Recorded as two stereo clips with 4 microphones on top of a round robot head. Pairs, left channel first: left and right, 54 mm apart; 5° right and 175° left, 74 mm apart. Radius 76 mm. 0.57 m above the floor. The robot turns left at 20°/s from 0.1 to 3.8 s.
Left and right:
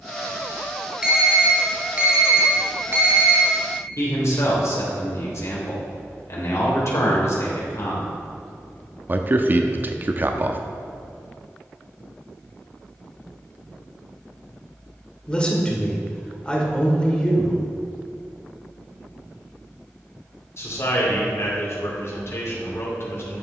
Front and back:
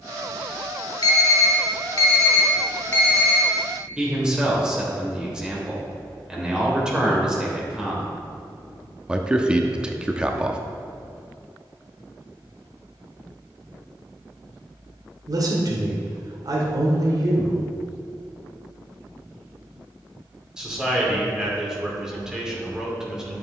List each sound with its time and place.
1.0 s an alarm: 15° right, 2.5 m; by 3.5 s 65° right, 2.5 m
4.0 s a man speaking: 100° left, 3 m
9.1 s a man speaking: 110° right, 0.7 m
15.3 s a man speaking: 160° left, 1.9 m
20.6 s a man speaking: 100° left, 2.5 m